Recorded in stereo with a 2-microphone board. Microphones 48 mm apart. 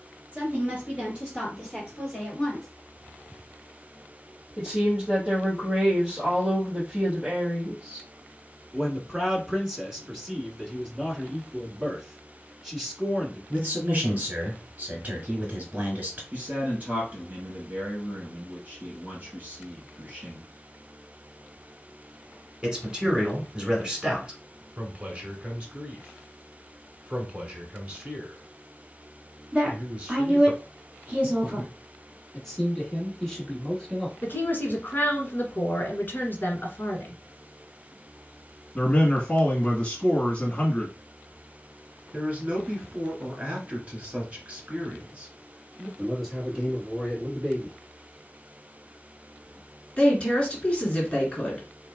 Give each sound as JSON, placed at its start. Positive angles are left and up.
{"t": 0.3, "sound": "a woman speaking", "side_deg": -35, "distance_m": 2.0}
{"t": 4.6, "sound": "a woman speaking", "side_deg": -20, "distance_m": 2.0}
{"t": 8.7, "sound": "a man speaking", "side_deg": -5, "distance_m": 1.3}
{"t": 13.5, "sound": "a man speaking", "side_deg": -35, "distance_m": 1.5}
{"t": 16.3, "sound": "a man speaking", "side_deg": -35, "distance_m": 2.0}
{"t": 22.6, "sound": "a man speaking", "side_deg": -20, "distance_m": 1.6}
{"t": 24.8, "sound": "a man speaking", "side_deg": -30, "distance_m": 1.2}
{"t": 29.5, "sound": "a woman speaking", "side_deg": -35, "distance_m": 1.6}
{"t": 32.3, "sound": "a man speaking", "side_deg": 5, "distance_m": 1.6}
{"t": 34.2, "sound": "a woman speaking", "side_deg": 45, "distance_m": 1.4}
{"t": 38.8, "sound": "a man speaking", "side_deg": 20, "distance_m": 1.3}
{"t": 42.1, "sound": "a man speaking", "side_deg": -30, "distance_m": 1.6}
{"t": 46.0, "sound": "a man speaking", "side_deg": -5, "distance_m": 2.5}
{"t": 50.0, "sound": "a woman speaking", "side_deg": 20, "distance_m": 2.0}